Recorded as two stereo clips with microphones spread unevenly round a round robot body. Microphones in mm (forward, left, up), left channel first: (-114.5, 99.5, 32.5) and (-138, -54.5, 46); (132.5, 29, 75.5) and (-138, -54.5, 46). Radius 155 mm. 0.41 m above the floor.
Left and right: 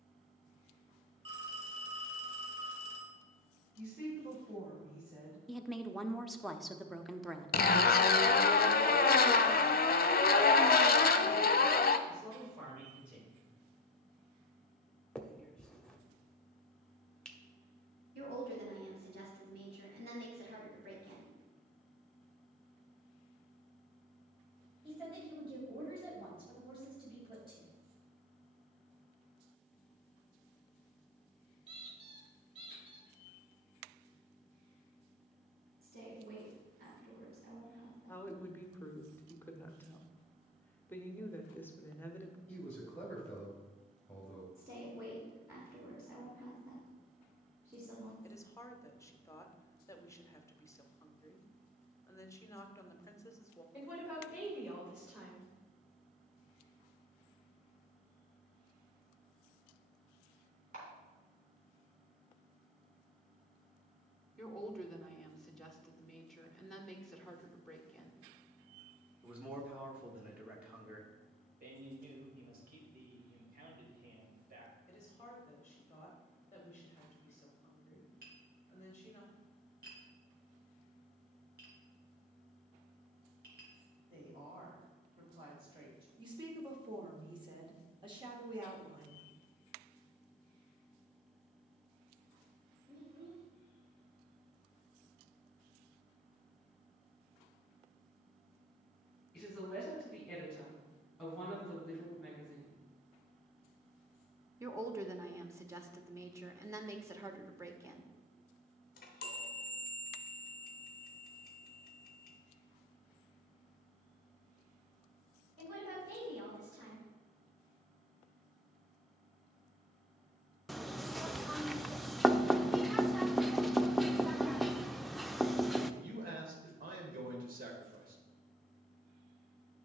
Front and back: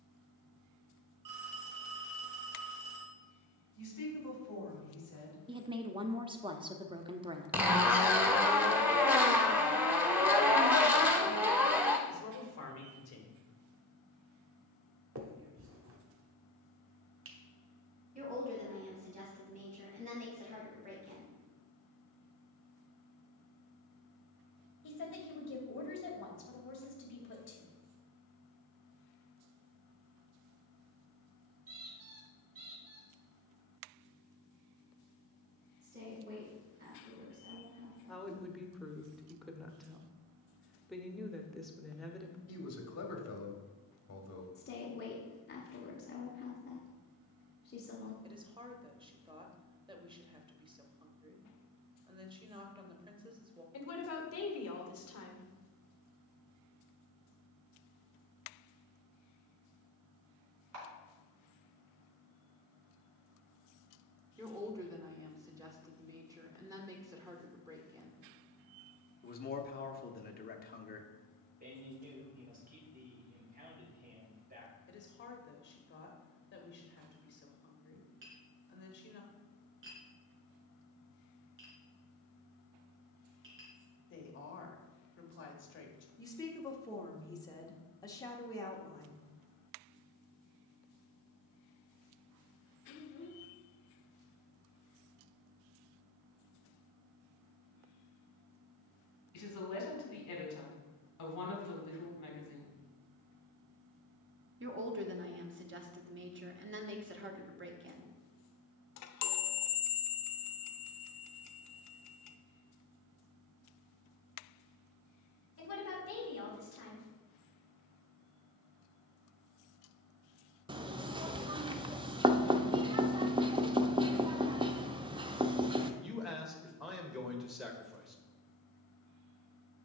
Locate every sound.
1.2 s a phone ringing: 150° right, 2.5 m
3.8 s a woman speaking: 25° right, 3 m
5.5 s a woman speaking: 160° left, 0.8 m
7.5 s a zipper: 110° left, 0.6 m
12.1 s a man speaking: 15° right, 2.5 m
15.2 s a finger snap: 165° left, 1.2 m
18.1 s a woman speaking: 100° right, 3.5 m
24.8 s a woman speaking: 30° right, 2.5 m
31.7 s a squeak: 155° right, 2.5 m
35.8 s a woman speaking: 110° right, 4 m
38.1 s a woman speaking: 120° left, 1.0 m
42.5 s a man speaking: 5° left, 1.8 m
44.5 s a woman speaking: 25° right, 1.3 m
48.2 s a woman speaking: 140° left, 1.1 m
53.7 s a woman speaking: 10° right, 2.0 m
60.7 s a camera shutter: 130° right, 3.5 m
64.4 s a woman speaking: 155° left, 1.3 m
69.2 s a man speaking: 15° right, 1.1 m
71.6 s a man speaking: 110° right, 2.5 m
74.9 s a woman speaking: 25° left, 1.3 m
78.2 s tapping: 115° right, 2.5 m
84.1 s a woman speaking: 30° right, 1.7 m
86.2 s a woman speaking: 60° right, 1.4 m
92.9 s a child speaking: 30° right, 0.8 m
99.3 s a woman speaking: 5° right, 3 m
104.6 s a woman speaking: 170° right, 1.2 m
109.0 s a chime: 50° left, 0.6 m
115.6 s a woman speaking: 25° right, 3.5 m
120.7 s knocking: 160° left, 0.5 m
126.0 s a man speaking: 80° right, 1.6 m